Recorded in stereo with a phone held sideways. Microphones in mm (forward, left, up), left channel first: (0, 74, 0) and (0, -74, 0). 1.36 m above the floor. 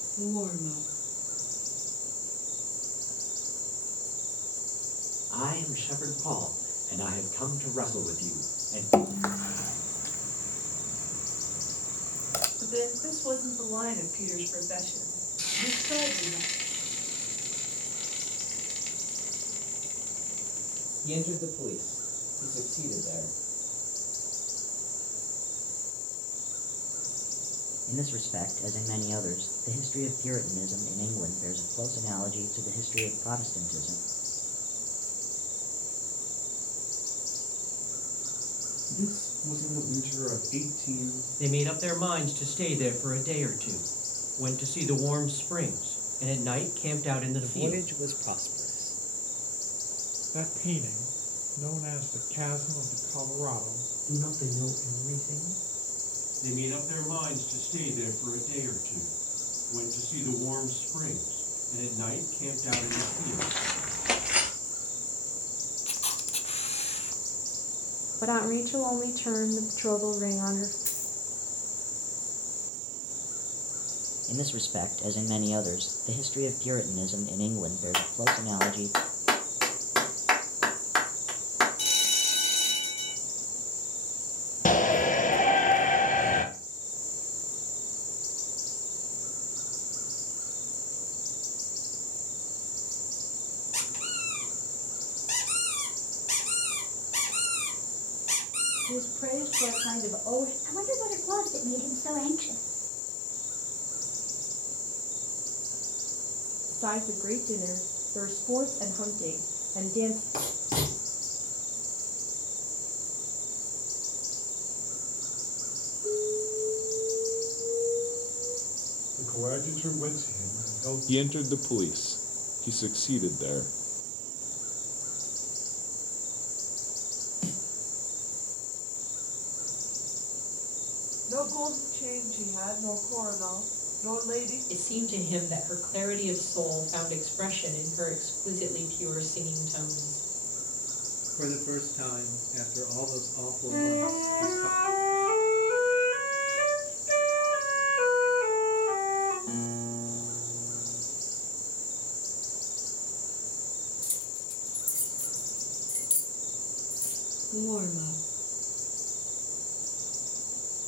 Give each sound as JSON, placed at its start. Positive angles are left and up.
{"t": 0.2, "sound": "a woman speaking", "side_deg": 45, "distance_m": 3.0}
{"t": 5.3, "sound": "a man speaking", "side_deg": 20, "distance_m": 3.0}
{"t": 8.9, "sound": "dripping", "side_deg": 15, "distance_m": 0.6}
{"t": 12.6, "sound": "a woman speaking", "side_deg": 0, "distance_m": 3.5}
{"t": 15.4, "sound": "frying", "side_deg": 5, "distance_m": 2.0}
{"t": 21.0, "sound": "a man speaking", "side_deg": -35, "distance_m": 1.6}
{"t": 27.9, "sound": "a man speaking", "side_deg": 10, "distance_m": 0.8}
{"t": 33.0, "sound": "a finger snap", "side_deg": 65, "distance_m": 3.5}
{"t": 38.9, "sound": "a man speaking", "side_deg": 70, "distance_m": 2.0}
{"t": 41.4, "sound": "a man speaking", "side_deg": 0, "distance_m": 1.8}
{"t": 47.4, "sound": "a man speaking", "side_deg": -70, "distance_m": 0.5}
{"t": 50.3, "sound": "a man speaking", "side_deg": -45, "distance_m": 0.7}
{"t": 54.1, "sound": "a man speaking", "side_deg": 5, "distance_m": 3.5}
{"t": 56.4, "sound": "a man speaking", "side_deg": 25, "distance_m": 4.5}
{"t": 62.7, "sound": "footsteps", "side_deg": 25, "distance_m": 1.4}
{"t": 65.9, "sound": "a camera shutter", "side_deg": 45, "distance_m": 0.5}
{"t": 68.2, "sound": "a woman speaking", "side_deg": 20, "distance_m": 1.1}
{"t": 70.8, "sound": "a dropped coin", "side_deg": 20, "distance_m": 1.7}
{"t": 74.3, "sound": "a man speaking", "side_deg": -35, "distance_m": 0.6}
{"t": 77.9, "sound": "a clap", "side_deg": 0, "distance_m": 3.0}
{"t": 81.8, "sound": "a bell", "side_deg": 40, "distance_m": 1.5}
{"t": 84.7, "sound": "a shout", "side_deg": 60, "distance_m": 1.0}
{"t": 93.7, "sound": "a squeak", "side_deg": 50, "distance_m": 2.0}
{"t": 98.9, "sound": "a woman speaking", "side_deg": 20, "distance_m": 3.0}
{"t": 100.7, "sound": "a woman speaking", "side_deg": 5, "distance_m": 3.5}
{"t": 106.7, "sound": "a woman speaking", "side_deg": -25, "distance_m": 1.0}
{"t": 110.3, "sound": "writing", "side_deg": 65, "distance_m": 3.0}
{"t": 116.0, "sound": "an alarm", "side_deg": 30, "distance_m": 4.5}
{"t": 119.2, "sound": "a man speaking", "side_deg": 20, "distance_m": 2.0}
{"t": 121.1, "sound": "a man speaking", "side_deg": 35, "distance_m": 0.5}
{"t": 127.4, "sound": "a snare drum", "side_deg": 0, "distance_m": 1.6}
{"t": 131.3, "sound": "a woman speaking", "side_deg": 15, "distance_m": 3.5}
{"t": 134.7, "sound": "a woman speaking", "side_deg": 45, "distance_m": 4.5}
{"t": 141.4, "sound": "a man speaking", "side_deg": 85, "distance_m": 1.3}
{"t": 143.7, "sound": "a flute", "side_deg": 70, "distance_m": 3.0}
{"t": 149.5, "sound": "a guitar", "side_deg": 35, "distance_m": 1.6}
{"t": 154.0, "sound": "keys jangling", "side_deg": 35, "distance_m": 2.5}
{"t": 157.5, "sound": "a woman speaking", "side_deg": 45, "distance_m": 0.7}